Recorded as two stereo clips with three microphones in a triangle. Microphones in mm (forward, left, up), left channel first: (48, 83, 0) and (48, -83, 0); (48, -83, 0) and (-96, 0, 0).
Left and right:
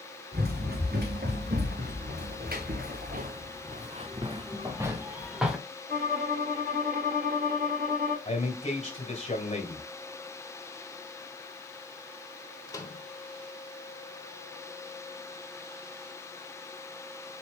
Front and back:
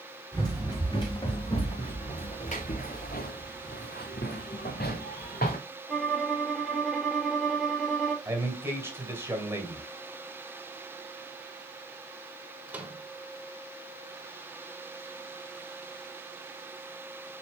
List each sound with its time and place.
0.3 s running footsteps: 95° right, 3 m; by 5.6 s straight ahead, 1.9 m
5.9 s a violin: 120° right, 3 m
8.2 s a man speaking: 85° left, 2.0 m
12.7 s a microwave: 90° left, 1.2 m